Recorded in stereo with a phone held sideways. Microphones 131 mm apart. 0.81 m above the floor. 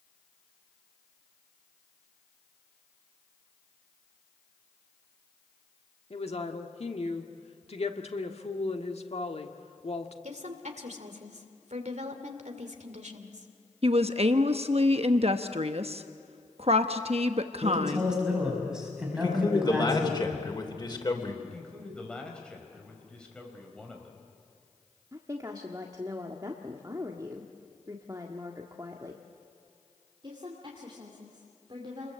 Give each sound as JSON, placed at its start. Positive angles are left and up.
{"t": 6.1, "sound": "a woman speaking", "side_deg": 55, "distance_m": 1.7}
{"t": 10.2, "sound": "a woman speaking", "side_deg": -60, "distance_m": 2.5}
{"t": 13.8, "sound": "a woman speaking", "side_deg": -50, "distance_m": 1.0}
{"t": 17.6, "sound": "a man speaking", "side_deg": -5, "distance_m": 5.5}
{"t": 19.1, "sound": "a man speaking", "side_deg": 35, "distance_m": 3.0}
{"t": 21.4, "sound": "a man speaking", "side_deg": 10, "distance_m": 4.5}
{"t": 25.1, "sound": "a woman speaking", "side_deg": -25, "distance_m": 1.4}
{"t": 30.2, "sound": "a woman speaking", "side_deg": -40, "distance_m": 3.0}